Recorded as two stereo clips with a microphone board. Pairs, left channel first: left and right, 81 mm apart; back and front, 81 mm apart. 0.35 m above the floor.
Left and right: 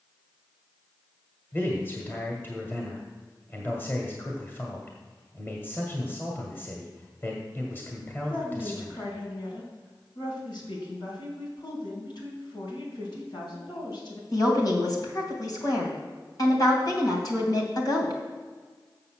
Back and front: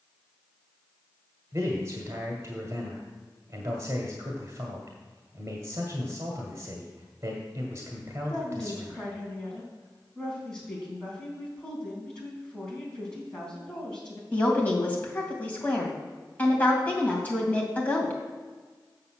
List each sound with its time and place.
1.5 s a man speaking: 35° left, 1.5 m
8.3 s a woman speaking: 100° left, 3.5 m
14.3 s a woman speaking: 115° left, 2.5 m